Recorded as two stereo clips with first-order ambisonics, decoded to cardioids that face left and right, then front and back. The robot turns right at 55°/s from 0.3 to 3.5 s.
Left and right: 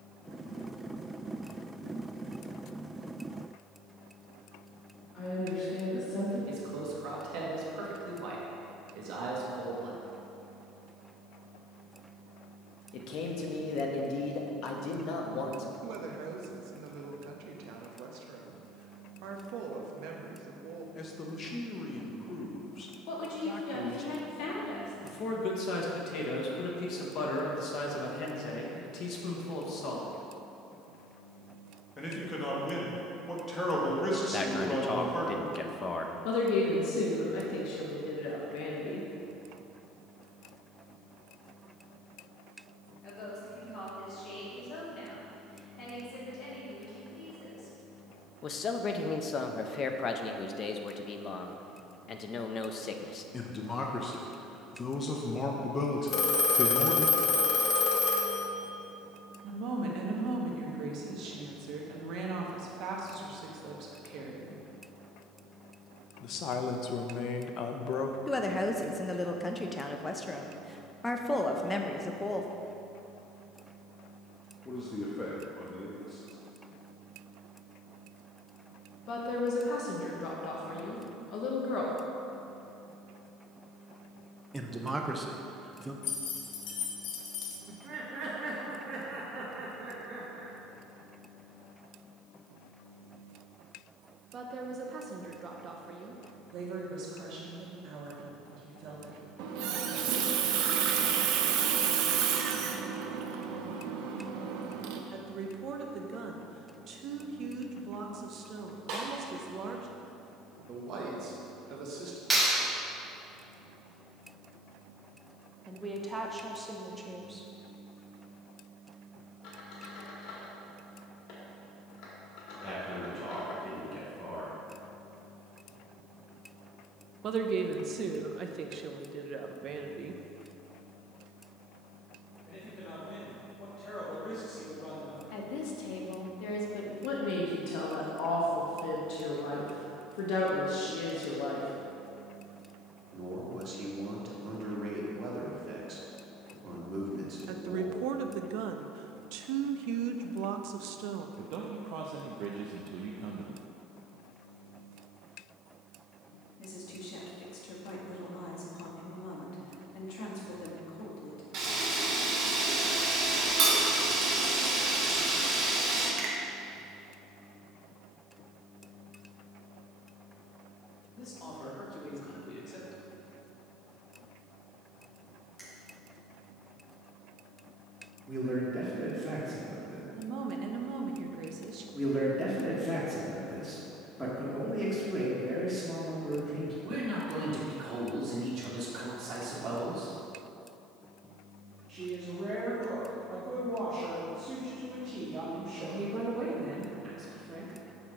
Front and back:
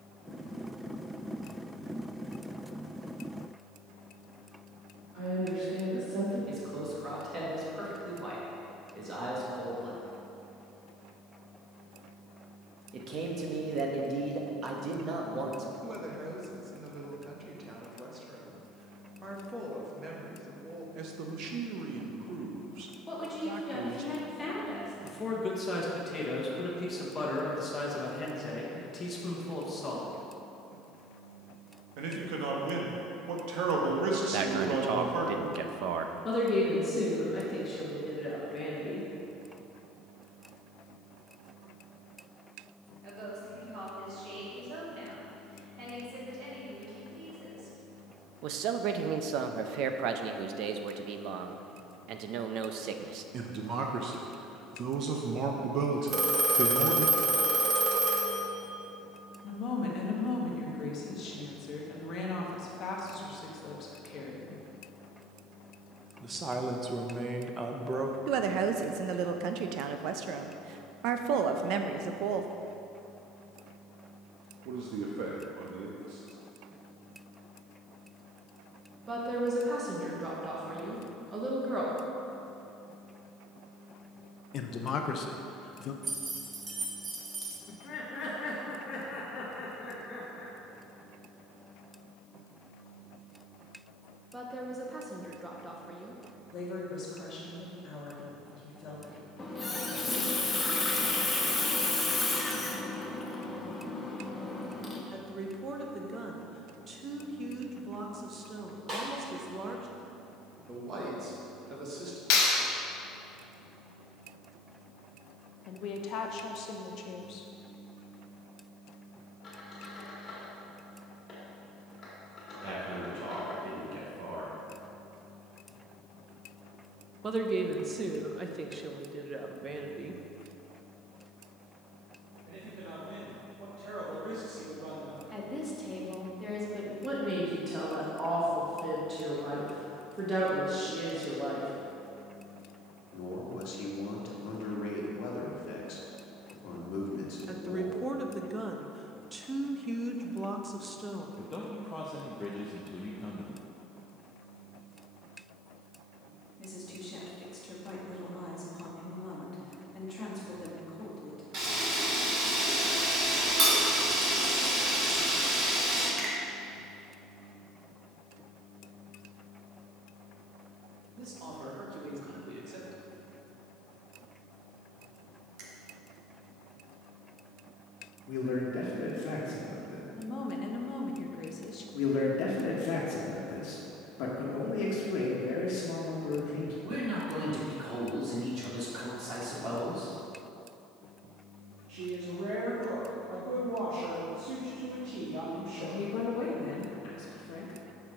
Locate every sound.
5.1 s a woman speaking: 160° left, 3 m
6.5 s a man speaking: 115° right, 1.8 m
12.9 s a man speaking: 125° left, 1.0 m
15.8 s a woman speaking: 105° right, 1.0 m
20.9 s a man speaking: 150° left, 0.8 m
23.1 s a woman speaking: 85° left, 2 m
25.0 s a man speaking: 70° left, 1.2 m
32.0 s a man speaking: 165° left, 1.2 m
34.3 s a man speaking: 155° left, 0.6 m
36.2 s a woman speaking: 70° left, 1.0 m
43.0 s a woman speaking: 145° left, 2.5 m
48.4 s a man speaking: 150° left, 0.5 m
53.3 s a man speaking: 150° left, 0.6 m
56.1 s a phone ringing: 125° left, 0.8 m
59.4 s a woman speaking: 50° right, 1.3 m
66.2 s a woman speaking: 115° left, 0.6 m
68.3 s a woman speaking: 165° left, 0.5 m
74.7 s a man speaking: 165° left, 0.8 m
79.1 s a woman speaking: 115° left, 0.9 m
84.5 s a man speaking: 10° right, 0.6 m
86.0 s keys jangling: 115° left, 1.0 m
87.7 s laughter: 55° right, 1.6 m
94.3 s a woman speaking: 110° right, 0.5 m
96.5 s a woman speaking: 65° right, 1.4 m
99.4 s a running tap: 80° right, 0.7 m
105.1 s a woman speaking: 125° right, 0.8 m
108.9 s a snare drum: 115° right, 2.5 m
110.7 s a man speaking: 125° right, 1.4 m
112.3 s a clap: 5° right, 1.5 m
115.7 s a woman speaking: 5° right, 0.8 m
119.4 s a squeak: 70° left, 1.7 m
122.6 s a man speaking: 165° left, 3 m
127.2 s a woman speaking: 120° right, 0.6 m
132.5 s a man speaking: 145° left, 1.4 m
135.3 s a woman speaking: 85° left, 1.2 m
137.0 s a woman speaking: 110° left, 1.0 m
143.1 s a man speaking: 30° right, 1.5 m
147.5 s a woman speaking: 100° right, 0.6 m
151.4 s a man speaking: 80° right, 0.6 m
156.6 s a woman speaking: 80° left, 1.8 m
161.5 s a camera shutter: 135° right, 2.5 m
166.2 s a finger snap: 120° right, 1.4 m
171.2 s a man speaking: 145° left, 1.6 m
175.6 s a finger snap: straight behind, 1.2 m
178.3 s a man speaking: 20° right, 1.4 m
180.2 s a woman speaking: 55° right, 0.8 m
181.9 s a man speaking: 5° left, 1.2 m
186.8 s a man speaking: 135° right, 2.5 m
191.9 s a woman speaking: 165° right, 1.5 m
195.8 s a woman speaking: 10° right, 1.0 m